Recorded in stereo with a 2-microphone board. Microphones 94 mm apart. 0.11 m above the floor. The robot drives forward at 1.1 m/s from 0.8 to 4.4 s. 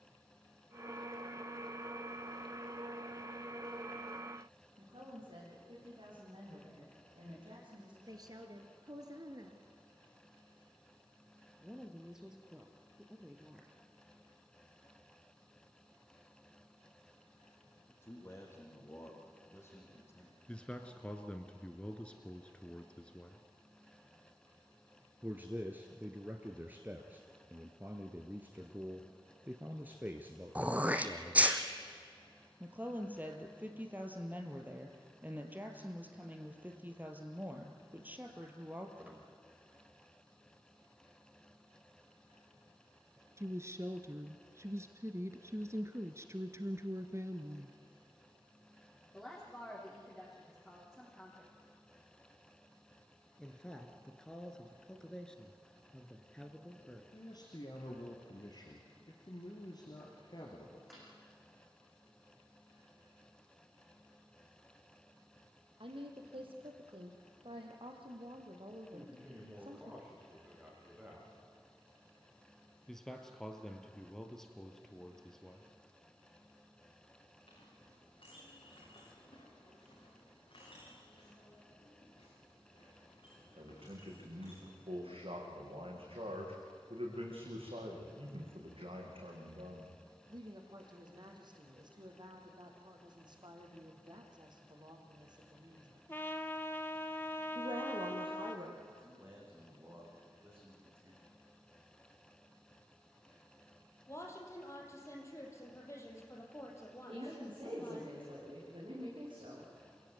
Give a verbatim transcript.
McClellan said that fifty thousand men were there, and that Jackson was... They shouted, Hosanna! One of these was Crook, the other ignored. Two lads in the water, listening intently. These facts caused them to be well disposed towards his wife. Towards this, they directed their steps, and when finally they reached their goal, they found a space about fifty yards. McClellan said that fifty thousand men were there, and that Jackson was coming with fifty thousand more, but Shepard, who outward. She was sheltered, she was pitied, she was encouraged to return to her family. The last bar of the introduction has caused some conflict. In fact, the cause of the cultivation of the habitable earth. Ask the Honorable Commission if the moon is not habitable. I knew the place perfectly, for I had often wandered all over it. These facts caused them to be well disposed towards his wife. Had attempted to use the full shot of the lion's charge, would have been suicidal even for the giant turning gun. Leaving a part to His Majesty is to avow that that part has inspired the exact sense of the lawfulness of the means. We ran along the highway. Two lads in the water, listening intently. Washington ought to send troops and provisions for the forts at once. England can say these days lately, but didn't you think so?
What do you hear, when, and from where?
4.8 s a woman speaking: 60° right (ahead or behind), 6.5 m
8.1 s a woman speaking: 45° right (ahead or behind), 1.7 m
11.6 s a woman speaking: 5° right (ahead or behind), 1.8 m
17.9 s a man speaking: 25° left (ahead or behind), 4 m
20.5 s a man speaking: 15° left (ahead or behind), 1.3 m
25.2 s a man speaking: 20° right (ahead or behind), 1.4 m
30.6 s throat clearing: 15° right (ahead or behind), 1.4 m
32.6 s a woman speaking: 15° right (ahead or behind), 2.5 m
39.0 s a squeak: 15° right (ahead or behind), 5.5 m
43.4 s a woman speaking: 30° right (ahead or behind), 1.2 m
49.1 s a woman speaking: 5° right (ahead or behind), 5 m
53.4 s a man speaking: 10° left (ahead or behind), 1.8 m
57.1 s a man speaking: 45° left (ahead or behind), 2.5 m
60.9 s a snare drum: centre (ahead or behind), 7 m
65.8 s a woman speaking: 70° right (ahead or behind), 3 m
68.9 s a man speaking: 10° right (ahead or behind), 7.5 m
72.9 s a man speaking: 5° left (ahead or behind), 2.5 m
77.5 s a clink: 65° left (ahead or behind), 8.5 m
83.6 s a man speaking: 80° right, 6 m
90.3 s a woman speaking: 55° right (ahead or behind), 4 m
96.1 s a trumpet: 25° left (ahead or behind), 1.0 m
97.5 s a woman speaking: 65° right (ahead or behind), 3.5 m
98.9 s a man speaking: 20° right (ahead or behind), 8.5 m
104.1 s a woman speaking: 30° left (ahead or behind), 4 m
107.1 s a woman speaking: 60° right (ahead or behind), 7.5 m